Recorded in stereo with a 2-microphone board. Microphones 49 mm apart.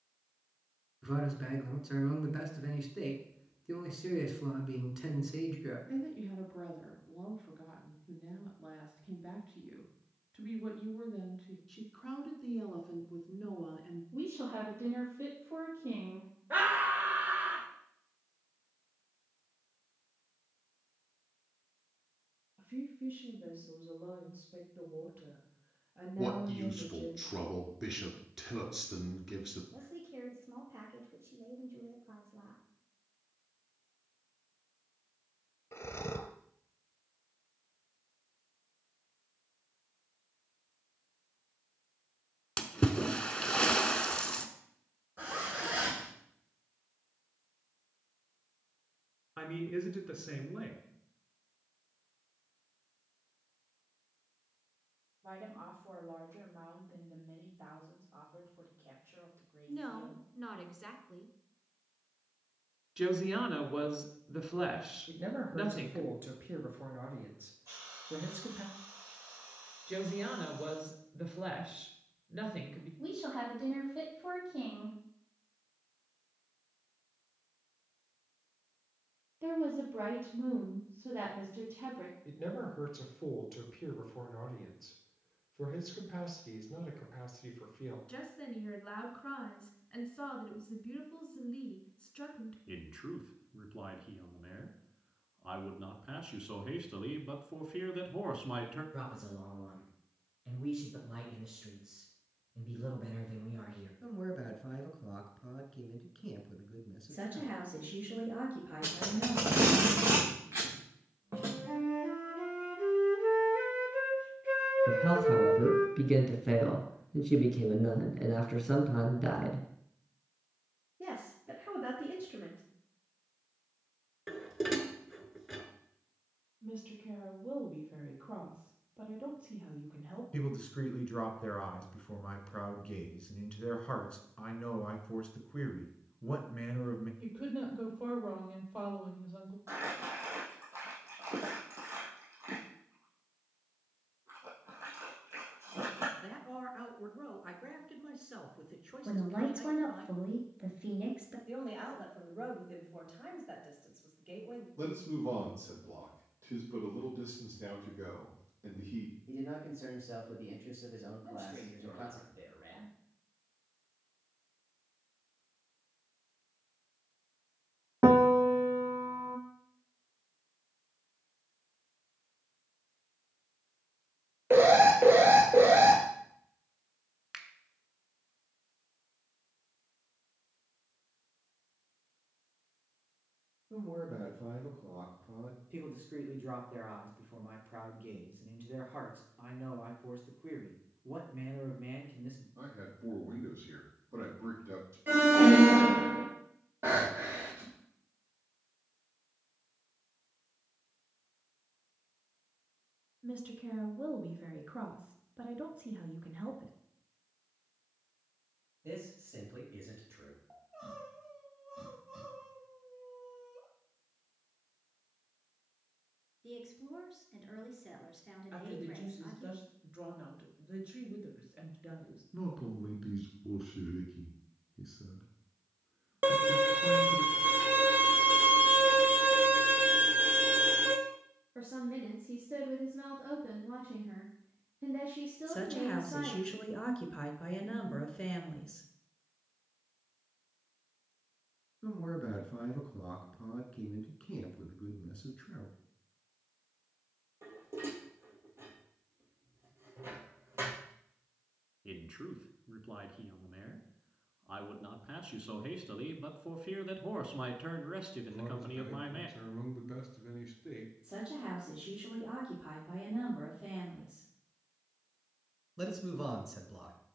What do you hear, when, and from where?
1.0 s a man speaking: 10° right (ahead or behind), 1.7 m
5.9 s a woman speaking: 15° right (ahead or behind), 2 m
11.7 s a woman speaking: 5° left (ahead or behind), 1.1 m
14.1 s a woman speaking: 65° right (ahead or behind), 4 m
16.5 s a scream: 40° right (ahead or behind), 1.3 m
22.6 s a woman speaking: 40° right (ahead or behind), 3 m
26.2 s a man speaking: 5° right (ahead or behind), 1.6 m
29.7 s a woman speaking: 65° right (ahead or behind), 3 m
35.7 s breathing: 70° left (ahead or behind), 0.6 m
42.6 s a splash: 20° left (ahead or behind), 0.7 m
45.2 s a zipper: 40° right (ahead or behind), 5 m
49.4 s a man speaking: 15° right (ahead or behind), 1.7 m
55.2 s a woman speaking: 70° right (ahead or behind), 4.5 m
59.7 s a woman speaking: centre (ahead or behind), 1.1 m
63.0 s a woman speaking: 10° right (ahead or behind), 1.1 m
65.1 s a man speaking: 45° right (ahead or behind), 1.5 m
67.7 s a hiss: 75° right (ahead or behind), 4.5 m
69.9 s a woman speaking: 20° right (ahead or behind), 2 m
73.0 s a woman speaking: 15° right (ahead or behind), 3.5 m
79.4 s a woman speaking: 50° right (ahead or behind), 2.5 m
82.2 s a man speaking: centre (ahead or behind), 2.5 m
88.1 s a woman speaking: 20° left (ahead or behind), 1.5 m
92.7 s a man speaking: 15° right (ahead or behind), 1.3 m
98.9 s a man speaking: 10° right (ahead or behind), 1.7 m
104.0 s a man speaking: 5° left (ahead or behind), 1.4 m
107.1 s a woman speaking: 40° right (ahead or behind), 2.5 m
108.8 s tape being pulled: 80° right, 3 m
111.3 s a flute: 30° right (ahead or behind), 1.7 m
114.9 s a man speaking: centre (ahead or behind), 2 m
121.0 s a woman speaking: 40° right (ahead or behind), 2.0 m
124.3 s dishes clattering: 5° right (ahead or behind), 1.1 m
126.6 s a woman speaking: 25° right (ahead or behind), 3 m
130.3 s a man speaking: 20° left (ahead or behind), 1.2 m
137.2 s a woman speaking: 30° right (ahead or behind), 3 m
139.7 s crumpling: 65° right (ahead or behind), 2.5 m
146.2 s a man speaking: 15° right (ahead or behind), 1.6 m
149.1 s a woman speaking: 25° right (ahead or behind), 1.9 m
151.5 s a woman speaking: 25° right (ahead or behind), 3 m
154.8 s a man speaking: 75° right (ahead or behind), 4 m
159.3 s a man speaking: 60° right (ahead or behind), 4 m
161.2 s a man speaking: 65° right (ahead or behind), 3.5 m
168.0 s a piano: 70° right (ahead or behind), 0.8 m
174.5 s an alarm: 55° right (ahead or behind), 1.5 m
177.3 s a finger snap: 10° right (ahead or behind), 0.9 m
183.7 s a man speaking: 60° right (ahead or behind), 2.5 m
185.7 s a man speaking: 40° right (ahead or behind), 2.5 m
192.6 s a man speaking: 70° right (ahead or behind), 4.5 m
195.1 s an alarm: 45° right (ahead or behind), 3 m
196.8 s breathing: 60° right (ahead or behind), 5 m
203.2 s a woman speaking: 30° right (ahead or behind), 1.5 m
208.8 s a man speaking: 55° right (ahead or behind), 4 m
210.5 s crying: 15° right (ahead or behind), 2.5 m
216.4 s a woman speaking: 5° right (ahead or behind), 2 m
218.5 s a woman speaking: 30° right (ahead or behind), 2 m
222.3 s a man speaking: 5° right (ahead or behind), 1.3 m
226.2 s a violin: 40° right (ahead or behind), 0.8 m
231.6 s a woman speaking: 45° right (ahead or behind), 1.7 m
235.5 s a woman speaking: 15° left (ahead or behind), 1.3 m
241.8 s a man speaking: 20° left (ahead or behind), 1.7 m
247.4 s dishes clattering: 65° right (ahead or behind), 2.5 m
251.8 s a man speaking: 20° right (ahead or behind), 1.1 m
258.3 s a man speaking: 10° right (ahead or behind), 2 m
261.0 s a woman speaking: 20° right (ahead or behind), 3.5 m
265.8 s a man speaking: 5° right (ahead or behind), 1.5 m